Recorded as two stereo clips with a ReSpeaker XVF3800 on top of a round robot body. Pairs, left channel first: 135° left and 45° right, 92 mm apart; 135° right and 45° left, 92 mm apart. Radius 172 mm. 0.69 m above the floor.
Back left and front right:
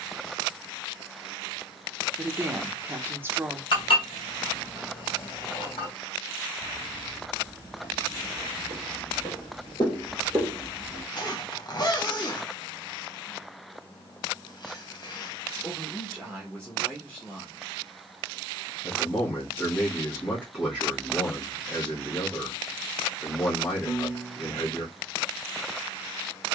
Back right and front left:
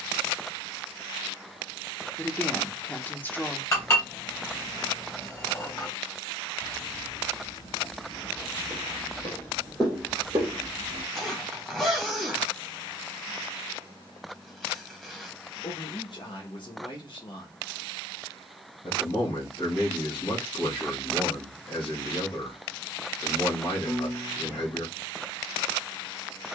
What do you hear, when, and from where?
2.2 s a woman speaking: 85° right, 1.1 m
3.7 s dishes clattering: 165° left, 1.8 m
6.6 s footsteps: 175° right, 2.0 m; by 11.1 s 20° left, 0.9 m
11.2 s a zipper: 140° left, 1.5 m
15.6 s a man speaking: 145° right, 1.4 m
18.8 s a man speaking: 145° right, 1.9 m
23.9 s a piano: 160° right, 2 m